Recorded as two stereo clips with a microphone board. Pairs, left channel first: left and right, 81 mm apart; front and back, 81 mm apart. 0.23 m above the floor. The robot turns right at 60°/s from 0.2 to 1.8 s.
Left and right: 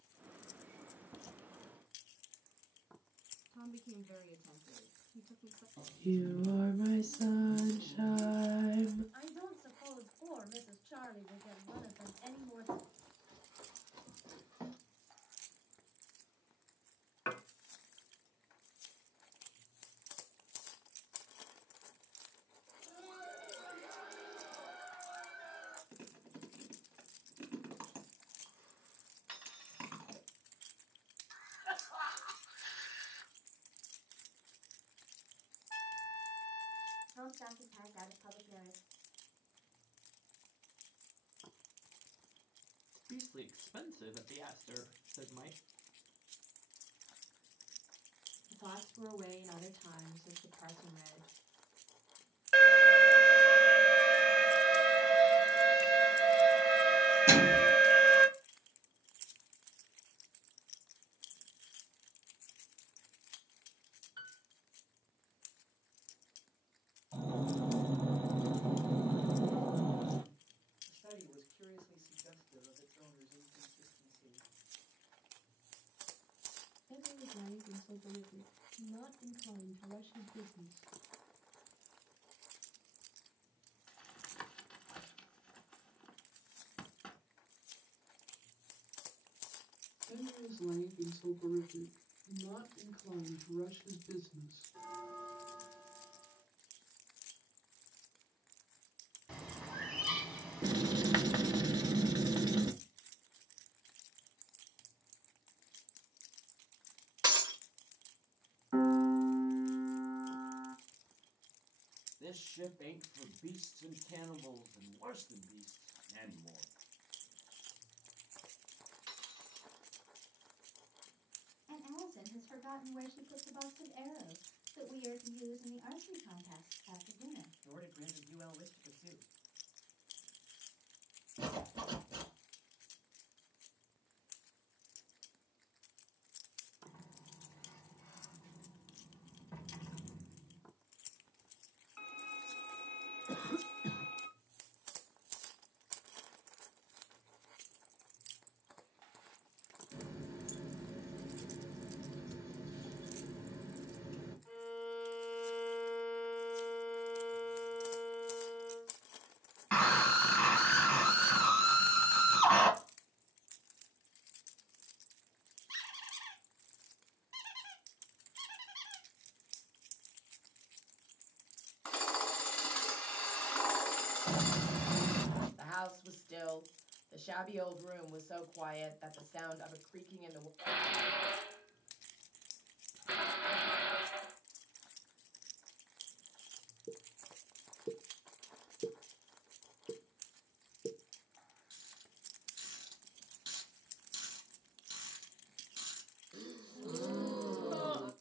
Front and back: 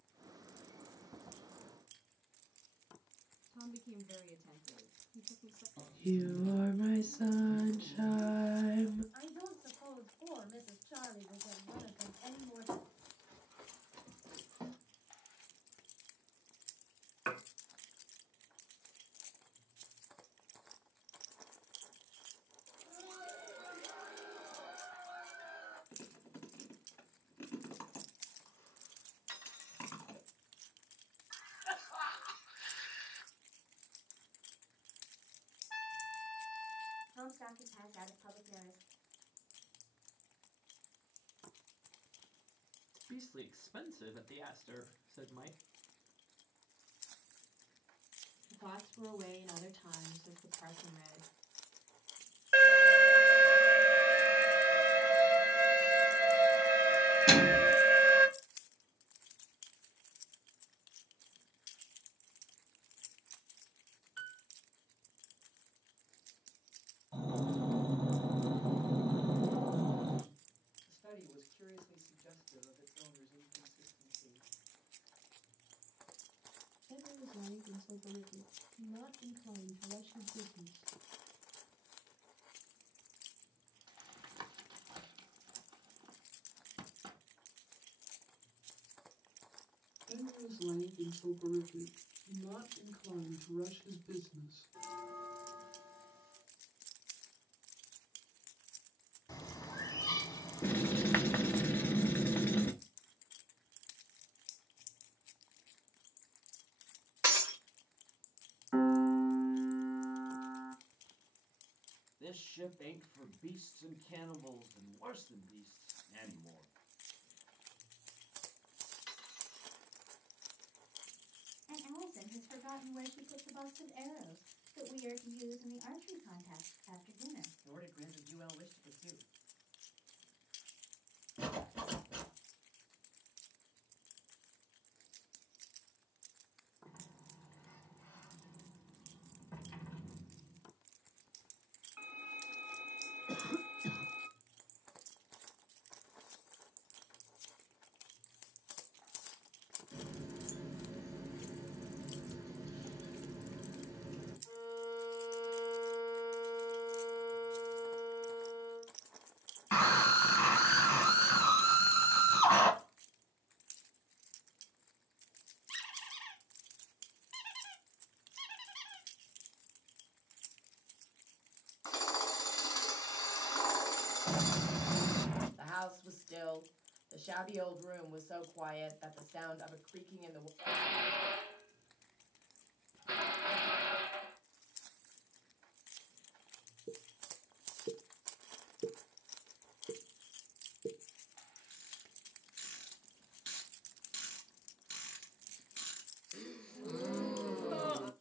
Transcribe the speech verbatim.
Tom became very attentive. He took me such a... You are my sunshine. I don't suppose poor Missus Charlie will get one of them any more. Tom stacked his hands out of public notice. Beastly expensive at the Astor, said Mike. The thoughts were away in other times as the parson read. Suggestive of its owner's inconsistency. Henry was lying in sobriety, not inclined to rush his business. Henry was lying in sobriety, not inclined to rush his business. This ship ain't for beasts and cannibals and worse than beasts anymore. And Allison has forgotten where she put the box of arrows that we are to use in the archery contest after dinner. Nor did Grandpa Jewel wish to pursue. The house was still. The shabby old room was so quiet that the sound of a creaking in the wall.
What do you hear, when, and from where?
3.5 s a woman speaking: 150° right, 1.7 m
5.8 s singing: 110° right, 3 m
9.1 s a woman speaking: 15° left, 1.0 m
11.7 s running footsteps: 105° right, 2.5 m; by 14.8 s 140° right, 1.5 m
17.3 s dishes clattering: 70° left, 1.0 m
22.7 s laughter: 170° right, 1.2 m
25.9 s chewing: 45° right, 1.4 m
29.3 s cutlery clinking: 150° right, 1.0 m
31.3 s a cough: 75° right, 1.8 m
35.7 s a trumpet: 85° left, 0.9 m
37.1 s a woman speaking: 85° right, 1.7 m
42.9 s a woman speaking: 150° right, 1.6 m
48.5 s a woman speaking: 90° right, 2 m
52.5 s an alarm: 170° right, 1.1 m
57.3 s a microwave: 80° right, 0.9 m
64.2 s a piano: 100° right, 3 m
67.1 s breathing: 150° right, 1.2 m
70.9 s a man speaking: 70° right, 1.5 m
76.9 s a woman speaking: 135° left, 1.6 m
83.9 s tapping: 170° left, 0.7 m
90.1 s a woman speaking: 130° left, 1.3 m
94.7 s a bell: 140° right, 1.7 m
99.3 s a bird: 15° right, 1.1 m
100.6 s writing: 65° right, 0.5 m
107.2 s breaking glass: 125° right, 1.9 m
108.7 s a piano: 100° right, 1.0 m
112.2 s a man speaking: 65° right, 1.4 m
119.1 s cutlery clinking: 90° right, 1.6 m
121.7 s a woman speaking: 90° right, 1.8 m
127.6 s a man speaking: 70° right, 1.2 m
131.4 s a zipper: 105° right, 1.8 m
136.8 s a sliding door: 50° left, 0.7 m
142.0 s a violin: 140° left, 0.6 m
143.3 s a cough: 75° left, 1.2 m
149.9 s a running tap: 135° right, 1.9 m
154.4 s a violin: 10° left, 1.7 m
159.7 s a scream: 20° left, 1.7 m
165.7 s a squeak: 75° right, 1.3 m
171.8 s hammering: 15° left, 1.4 m
174.2 s an explosion: 110° right, 2.5 m
175.6 s a woman speaking: 145° left, 1.1 m
180.6 s dishes clattering: 145° right, 1.5 m
186.9 s a pop: 170° right, 0.7 m
191.7 s a rattle: 80° right, 1.7 m
196.3 s a gasp: 75° right, 0.5 m